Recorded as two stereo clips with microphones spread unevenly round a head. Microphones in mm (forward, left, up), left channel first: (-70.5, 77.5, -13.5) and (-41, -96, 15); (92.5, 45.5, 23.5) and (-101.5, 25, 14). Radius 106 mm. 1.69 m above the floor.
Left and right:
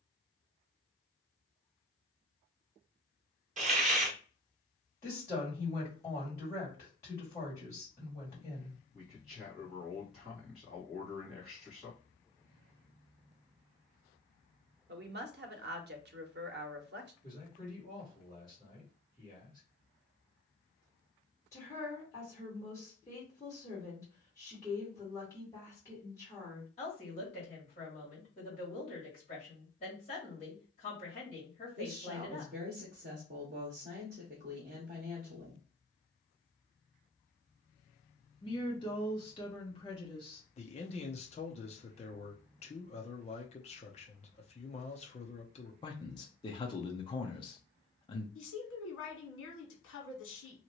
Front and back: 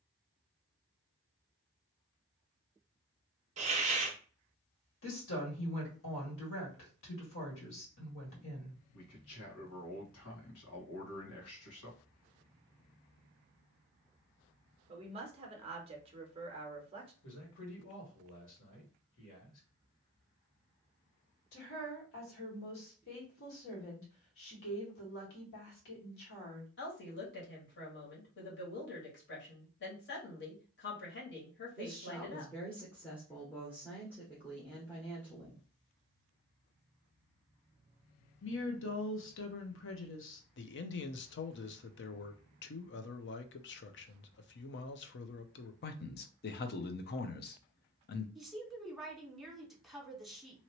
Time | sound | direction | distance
3.6 | a hiss | 115° right | 0.8 m
5.0 | a woman speaking | 25° left | 2 m
8.9 | a man speaking | 5° left | 1.5 m
14.9 | a woman speaking | 110° right | 0.8 m
17.2 | a man speaking | 25° left | 2 m
21.5 | a woman speaking | 20° left | 1.9 m
26.8 | a woman speaking | 35° left | 1.8 m
31.8 | a woman speaking | 75° right | 0.9 m
38.4 | a woman speaking | 30° left | 0.9 m
40.6 | a man speaking | 35° left | 0.6 m
45.8 | a man speaking | 25° left | 0.5 m
48.4 | a woman speaking | 95° left | 1.3 m